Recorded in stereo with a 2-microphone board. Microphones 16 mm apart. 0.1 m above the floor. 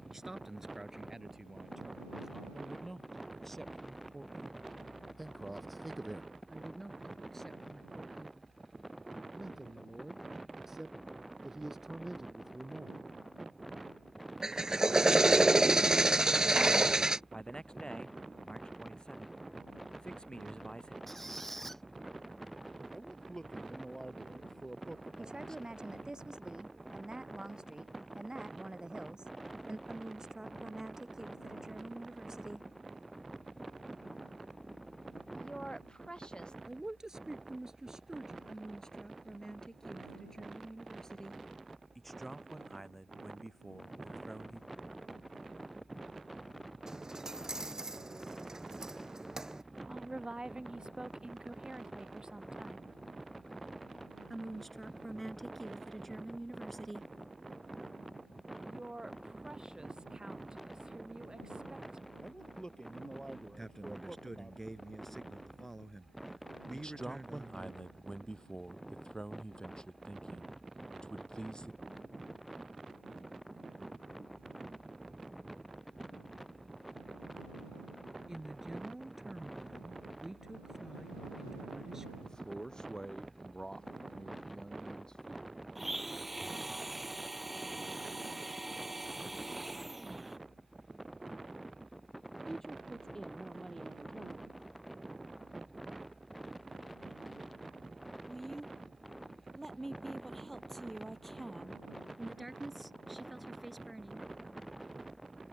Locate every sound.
0.1 s a man speaking: 25° right (ahead or behind)
2.5 s a woman speaking: 20° left (ahead or behind)
5.2 s a man speaking: centre (ahead or behind)
6.5 s a woman speaking: 25° left (ahead or behind)
9.4 s a man speaking: 30° right (ahead or behind)
14.4 s a drill: 45° right (ahead or behind)
17.3 s a man speaking: 70° left (ahead or behind)
21.1 s a squeak: 20° left (ahead or behind)
22.9 s a man speaking: 45° left (ahead or behind)
25.2 s a woman speaking: 60° right (ahead or behind)
29.9 s a woman speaking: 40° right (ahead or behind)
35.3 s a woman speaking: 70° left (ahead or behind)
36.6 s a man speaking: 40° right (ahead or behind)
38.5 s a woman speaking: 40° left (ahead or behind)
42.0 s a man speaking: 10° left (ahead or behind)
46.9 s a dropped coin: 40° right (ahead or behind)
49.7 s a woman speaking: 65° right (ahead or behind)
54.3 s a woman speaking: 15° left (ahead or behind)
58.6 s a woman speaking: 55° right (ahead or behind)
62.2 s a man speaking: 50° left (ahead or behind)
63.6 s a man speaking: 20° left (ahead or behind)
66.7 s a man speaking: 65° left (ahead or behind)
78.3 s a woman speaking: 35° right (ahead or behind)
82.2 s a man speaking: 50° left (ahead or behind)
85.8 s a blender: 10° right (ahead or behind)
92.5 s a woman speaking: 35° left (ahead or behind)
98.3 s a woman speaking: 15° left (ahead or behind)
102.2 s a woman speaking: centre (ahead or behind)